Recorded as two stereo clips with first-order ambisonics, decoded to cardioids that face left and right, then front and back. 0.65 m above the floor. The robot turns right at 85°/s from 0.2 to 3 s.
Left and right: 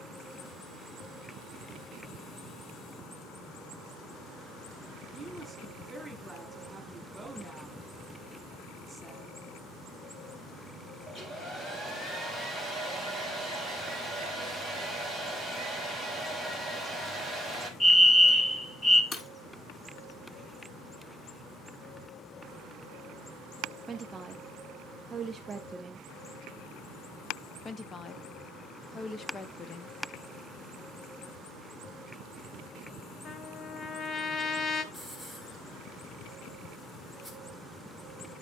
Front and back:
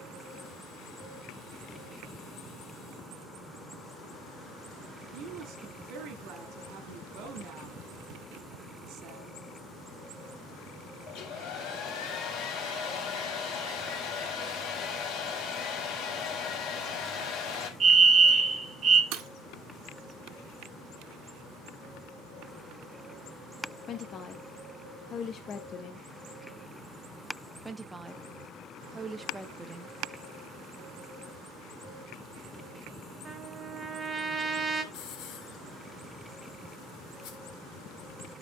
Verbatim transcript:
You must be very glad to have me go now, he said. twenty-five. Polish bread pudding. twenty-five. Polish bread pudding.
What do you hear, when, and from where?
5.1 s a woman speaking: 170° right, 1.4 m
11.1 s a hair dryer: 15° left, 1.7 m
17.8 s a fire alarm: 140° left, 1.7 m
19.1 s breaking glass: 155° left, 1.0 m
23.9 s a woman speaking: 30° right, 0.6 m
27.6 s a woman speaking: 110° left, 0.6 m
33.2 s a trumpet: 130° left, 0.8 m
34.9 s a hiss: 10° left, 1.4 m